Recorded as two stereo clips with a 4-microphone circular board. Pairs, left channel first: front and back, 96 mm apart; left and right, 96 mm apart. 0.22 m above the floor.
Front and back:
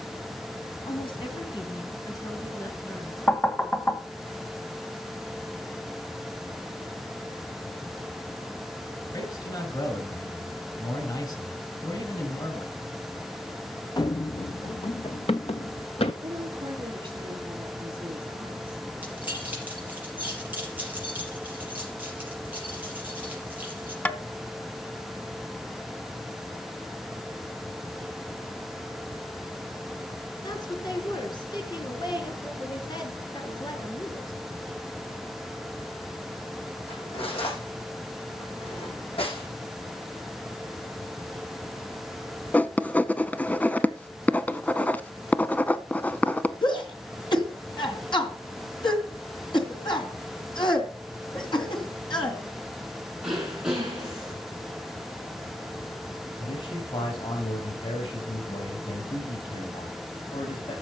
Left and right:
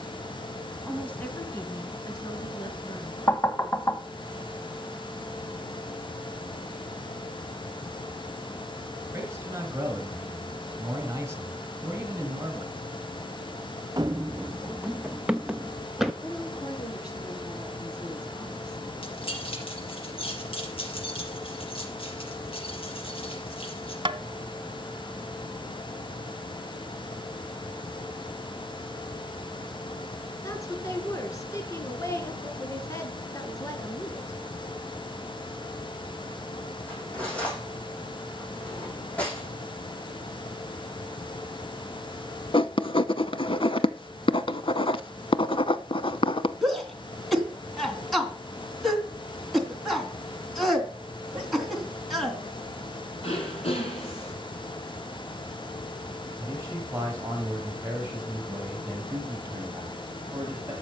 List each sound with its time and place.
0.9 s a woman speaking: 10° left, 2.5 m; by 3.2 s 60° left, 3 m
3.3 s knocking: 55° left, 1.2 m
9.1 s a man speaking: 35° right, 2.5 m
14.0 s running footsteps: 45° right, 0.5 m; by 16.1 s 5° right, 1.6 m
16.2 s a woman speaking: 135° left, 4 m
19.0 s keys jangling: 110° left, 4.5 m
24.1 s tapping: 70° right, 1.0 m
30.4 s a woman speaking: 35° left, 2.5 m
36.9 s cutlery clinking: 15° left, 6 m
42.5 s writing: 70° left, 0.6 m
46.6 s a shout: straight ahead, 2.5 m
53.2 s throat clearing: 95° left, 4.5 m
56.4 s a man speaking: 20° right, 6.5 m